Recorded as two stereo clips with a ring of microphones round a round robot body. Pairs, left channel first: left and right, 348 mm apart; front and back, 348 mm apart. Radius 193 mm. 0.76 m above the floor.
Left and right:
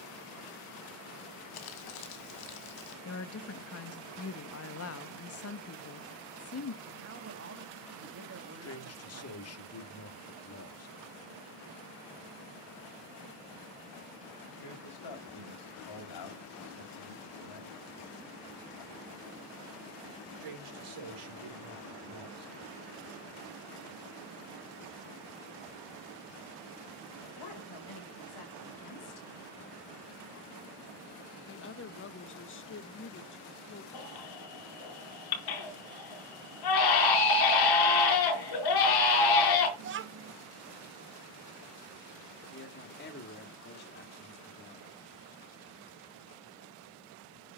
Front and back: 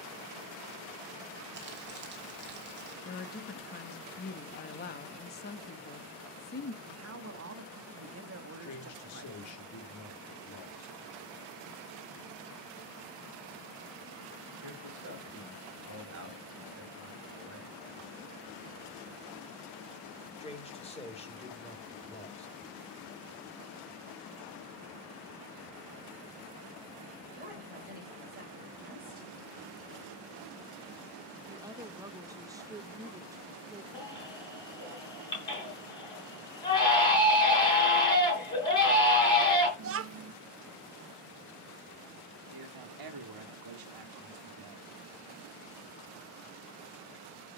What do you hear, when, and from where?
1.5 s crumpling: 120° left, 2 m
3.0 s a woman speaking: 55° left, 1.1 m
6.8 s a man speaking: 140° right, 1.8 m
8.5 s a man speaking: 45° left, 2 m
14.6 s a man speaking: 120° left, 4.5 m
20.4 s a man speaking: 70° right, 4.5 m
27.4 s a woman speaking: 115° left, 4 m
31.5 s a woman speaking: 105° left, 0.9 m
33.9 s a baby crying: 80° left, 4.5 m
39.8 s a child speaking: 140° right, 0.6 m
42.5 s a man speaking: 155° left, 1.9 m